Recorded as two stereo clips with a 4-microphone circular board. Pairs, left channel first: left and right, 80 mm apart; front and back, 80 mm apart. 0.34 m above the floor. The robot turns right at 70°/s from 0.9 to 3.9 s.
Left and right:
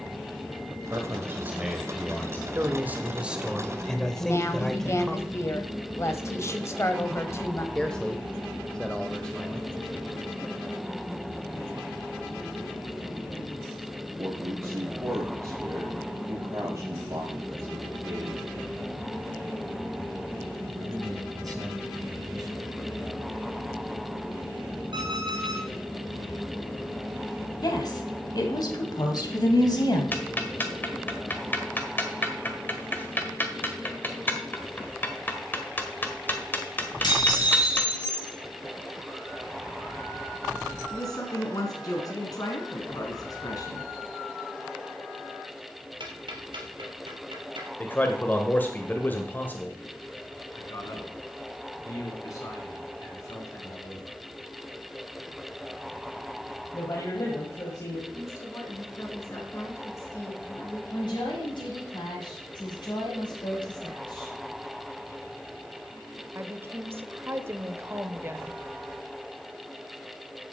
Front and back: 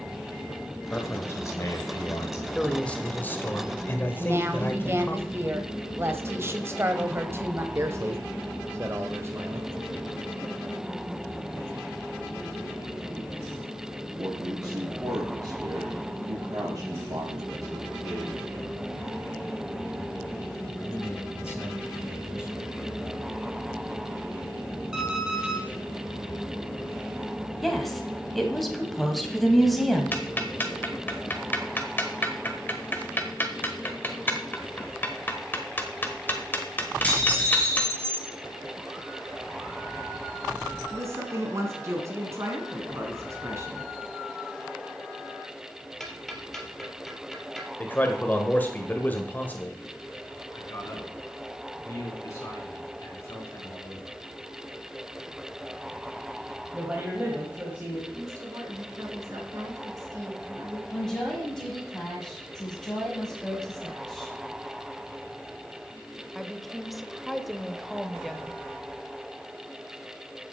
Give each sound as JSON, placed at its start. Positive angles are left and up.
{"t": 0.9, "sound": "a man speaking", "azimuth_deg": -70, "distance_m": 1.3}
{"t": 2.5, "sound": "a man speaking", "azimuth_deg": -80, "distance_m": 1.3}
{"t": 4.2, "sound": "a woman speaking", "azimuth_deg": 130, "distance_m": 1.3}
{"t": 7.8, "sound": "a man speaking", "azimuth_deg": 160, "distance_m": 1.0}
{"t": 14.2, "sound": "a man speaking", "azimuth_deg": -140, "distance_m": 6.0}
{"t": 20.8, "sound": "a man speaking", "azimuth_deg": -55, "distance_m": 2.5}
{"t": 24.9, "sound": "an alarm clock", "azimuth_deg": -100, "distance_m": 4.5}
{"t": 27.6, "sound": "a woman speaking", "azimuth_deg": 90, "distance_m": 2.5}
{"t": 30.1, "sound": "ticking", "azimuth_deg": 45, "distance_m": 1.6}
{"t": 37.0, "sound": "dishes clattering", "azimuth_deg": 70, "distance_m": 3.5}
{"t": 40.9, "sound": "a woman speaking", "azimuth_deg": 125, "distance_m": 3.0}
{"t": 46.0, "sound": "ticking", "azimuth_deg": -90, "distance_m": 3.0}
{"t": 47.8, "sound": "a man speaking", "azimuth_deg": 45, "distance_m": 1.5}
{"t": 50.5, "sound": "a man speaking", "azimuth_deg": 50, "distance_m": 4.0}
{"t": 56.7, "sound": "a man speaking", "azimuth_deg": 110, "distance_m": 2.5}
{"t": 58.1, "sound": "a woman speaking", "azimuth_deg": 135, "distance_m": 4.5}
{"t": 60.9, "sound": "a woman speaking", "azimuth_deg": 80, "distance_m": 9.0}
{"t": 66.3, "sound": "a woman speaking", "azimuth_deg": -95, "distance_m": 0.9}